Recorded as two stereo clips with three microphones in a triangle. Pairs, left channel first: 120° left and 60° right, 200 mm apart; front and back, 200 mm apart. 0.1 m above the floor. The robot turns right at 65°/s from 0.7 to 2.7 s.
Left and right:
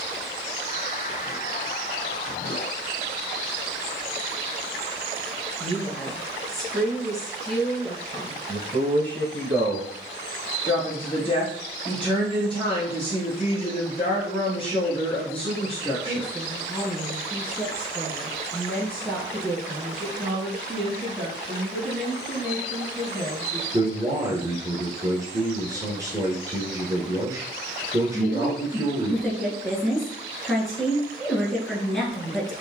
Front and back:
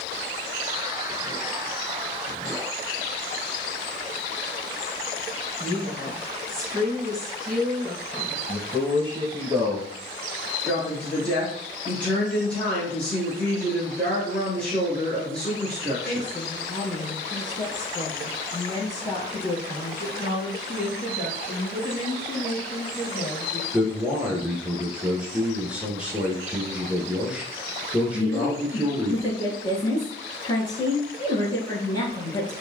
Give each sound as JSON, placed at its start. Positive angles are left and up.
{"t": 5.6, "sound": "a woman speaking", "azimuth_deg": -150, "distance_m": 1.3}
{"t": 8.5, "sound": "a man speaking", "azimuth_deg": -170, "distance_m": 1.3}
{"t": 10.6, "sound": "a woman speaking", "azimuth_deg": 80, "distance_m": 1.3}
{"t": 16.0, "sound": "a woman speaking", "azimuth_deg": 45, "distance_m": 1.1}
{"t": 19.7, "sound": "a woman speaking", "azimuth_deg": 30, "distance_m": 2.0}
{"t": 23.7, "sound": "a man speaking", "azimuth_deg": -105, "distance_m": 1.2}
{"t": 28.1, "sound": "a woman speaking", "azimuth_deg": 35, "distance_m": 1.5}